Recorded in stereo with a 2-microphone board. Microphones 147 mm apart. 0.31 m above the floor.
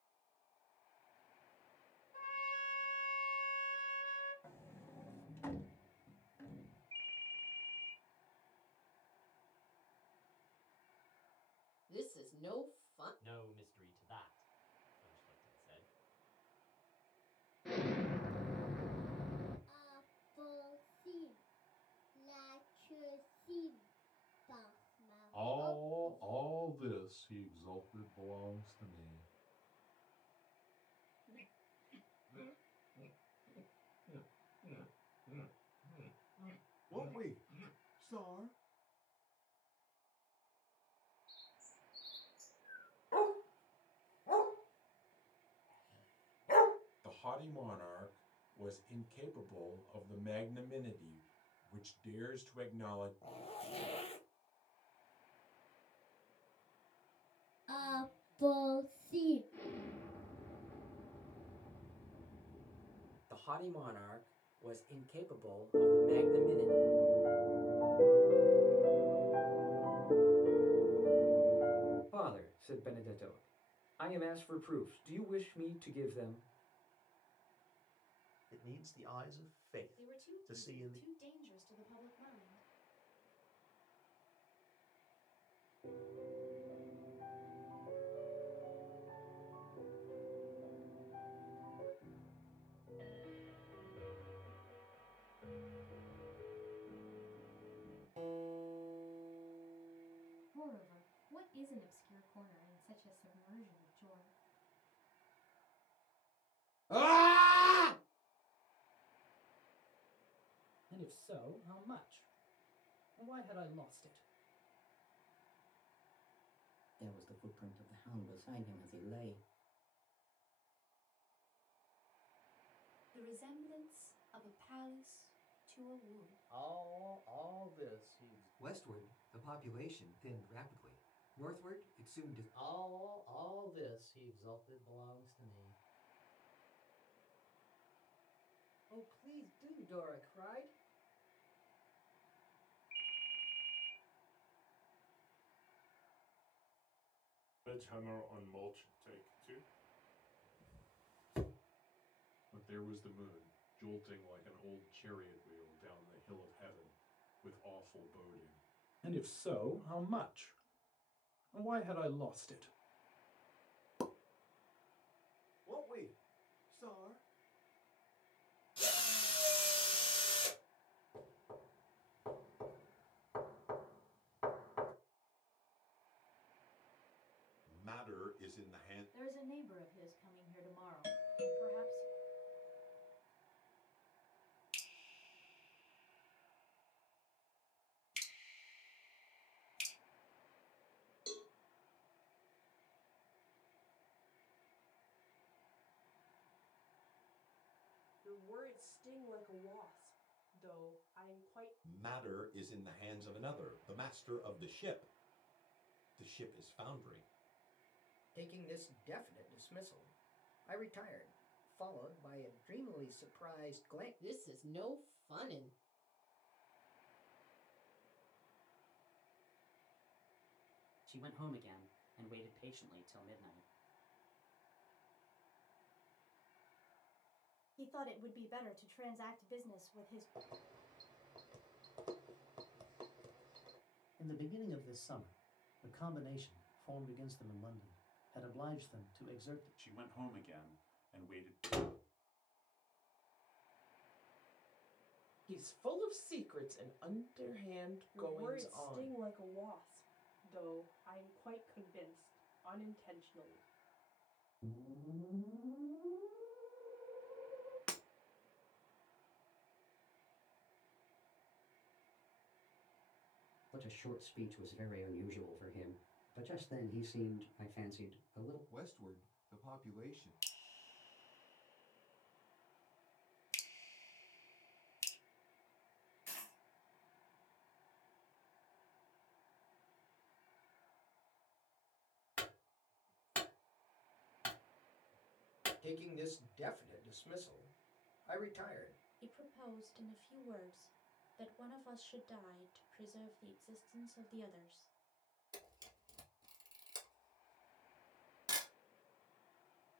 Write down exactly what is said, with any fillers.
This is no fun. No mystery to that, Flinchflicton said. Apple sim. Nature sim. All, all this, he exulted, belongs to me. Won't we, Star? The haughty monarch was incapable of the magnanimity which dares to acknowledge Apple sim. The haughty monarch was incapable of the magnanimity. Father, said Benedetto, I am asked for proofs. Do you wish me to give them? It needs the eyes of faith they were too to see in the... too dangerous to the public mind. Moreover, what is an obscure corner in such a submersion of joy? Ah! And if so, how much? And why had I lost it? There was the footprint of the hound beside him as he lay. The resemblance of a palace to a wood. All, all this he... Westward, the population thinned rapidly. Northward, it soon... Dis- all, all this, he exulted, belongs to me. Oh, please do, Dora cried. Sledgehammer on mulch, take two. But there was the moon, jolting like an old chariot wheel down the hill of heaven, with awful boding. And if so, how much? And why had I lost it? Won't we, Star? Matter is in the hand. There's a neighbor of his coming here tomorrow. Perhaps. Your words sting like a wasp, though I am quite. Matter is in the hands of another, the master of the ship. The ship is foundering. Taking this definite dismissal, I retired, followed by a dreamily surprised glance. This is no funnin'. She went home again and waited patiently till midnight. He thought it would be better to transact business with his... In the beginning of this summer, the combination formed against them in London had obliged them to exert... The... She went home again and waited... He's full of secrets and underhand goings on. Words sting like a wasp, though I am quite convinced, unintentionally. Such a short speech was very unusual for him. But just then he seemed, I fancied, a little... Westward, the population... Taking this definite dismissal, I retired. He proposed in a few words that one of us should die to preserve the existence of the others.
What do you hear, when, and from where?
2.1 s a trumpet: 65° left (ahead or behind), 0.9 m
4.4 s a sliding door: 15° left (ahead or behind), 0.6 m
6.9 s a ringtone: 30° right (ahead or behind), 0.8 m
11.9 s a woman speaking: 30° left (ahead or behind), 1.4 m
13.2 s a man speaking: 10° left (ahead or behind), 2.5 m
17.6 s an explosion: centre (ahead or behind), 1.1 m
19.7 s singing: 35° left (ahead or behind), 1.5 m
25.3 s a man speaking: 5° left (ahead or behind), 2.5 m
31.3 s a squeak: 10° left (ahead or behind), 1.0 m
36.9 s a man speaking: centre (ahead or behind), 2.5 m
41.3 s a bird: 5° left (ahead or behind), 2.5 m
43.1 s a dog barking: 75° left (ahead or behind), 0.7 m
47.0 s a man speaking: centre (ahead or behind), 2 m
53.2 s a zipper: 40° left (ahead or behind), 0.6 m
57.7 s singing: 70° left (ahead or behind), 1.6 m
59.5 s an explosion: 15° left (ahead or behind), 0.9 m
63.3 s a man speaking: 20° right (ahead or behind), 1.1 m
65.7 s a piano: 5° left (ahead or behind), 1.5 m
72.1 s a man speaking: 10° left (ahead or behind), 1.2 m
78.5 s a man speaking: 20° right (ahead or behind), 1.1 m
80.0 s a woman speaking: 45° left (ahead or behind), 2 m
85.8 s a piano: 45° right (ahead or behind), 1.6 m
92.0 s a piano: centre (ahead or behind), 2.0 m
98.2 s a guitar: 55° right (ahead or behind), 0.8 m
100.5 s a woman speaking: 15° left (ahead or behind), 2.5 m
106.9 s a scream: 20° left (ahead or behind), 1.4 m
110.9 s a man speaking: 35° right (ahead or behind), 1.2 m
117.0 s a man speaking: 10° left (ahead or behind), 2.0 m
123.1 s a woman speaking: 10° right (ahead or behind), 1.4 m
126.5 s a man speaking: 20° right (ahead or behind), 1.0 m
128.6 s a man speaking: 15° left (ahead or behind), 2.5 m
132.5 s a man speaking: 60° left (ahead or behind), 1.9 m
138.9 s a man speaking: 20° left (ahead or behind), 1.3 m
142.9 s a ringtone: 20° right (ahead or behind), 1.1 m
147.7 s hammering: 5° right (ahead or behind), 1.8 m
152.5 s a man speaking: 5° left (ahead or behind), 1.7 m
159.0 s a man speaking: 5° right (ahead or behind), 1.1 m
164.0 s a pop: 5° right (ahead or behind), 0.6 m
165.7 s a man speaking: 15° left (ahead or behind), 1.6 m
168.8 s a drill: 35° left (ahead or behind), 0.9 m
171.1 s knocking: 10° left (ahead or behind), 2 m
177.7 s a man speaking: 5° left (ahead or behind), 1.5 m
179.1 s a woman speaking: 15° left (ahead or behind), 2.5 m
181.0 s a doorbell: 20° right (ahead or behind), 2 m
184.7 s dripping: 5° left (ahead or behind), 1.7 m
191.3 s a cowbell: 30° right (ahead or behind), 0.9 m
198.2 s a woman speaking: 20° left (ahead or behind), 2 m
201.8 s a man speaking: 35° right (ahead or behind), 1.2 m
208.3 s a man speaking: 15° left (ahead or behind), 1.0 m
214.2 s a woman speaking: 45° right (ahead or behind), 1.2 m
221.1 s a man speaking: 25° right (ahead or behind), 1.0 m
227.8 s a woman speaking: 20° left (ahead or behind), 1.0 m
230.3 s keys jangling: 30° right (ahead or behind), 0.9 m
234.2 s a man speaking: 30° left (ahead or behind), 1.2 m
239.8 s a man speaking: centre (ahead or behind), 1.2 m
241.6 s a door slam: 5° right (ahead or behind), 1.0 m
245.5 s a woman speaking: 10° right (ahead or behind), 1.3 m
248.1 s a woman speaking: 5° left (ahead or behind), 2.0 m
254.6 s a whoosh: 25° left (ahead or behind), 1.2 m
257.9 s breaking glass: 5° left (ahead or behind), 1.1 m
263.7 s a man speaking: 50° left (ahead or behind), 1.9 m
268.7 s a man speaking: 10° right (ahead or behind), 1.2 m
270.4 s dripping: 20° left (ahead or behind), 0.6 m
276.3 s a dropped coin: 10° left (ahead or behind), 2.5 m
282.4 s a clunk: 10° left (ahead or behind), 2 m
285.8 s a man speaking: 45° left (ahead or behind), 2 m
289.2 s a woman speaking: centre (ahead or behind), 1.3 m
295.5 s a camera shutter: 25° right (ahead or behind), 1.4 m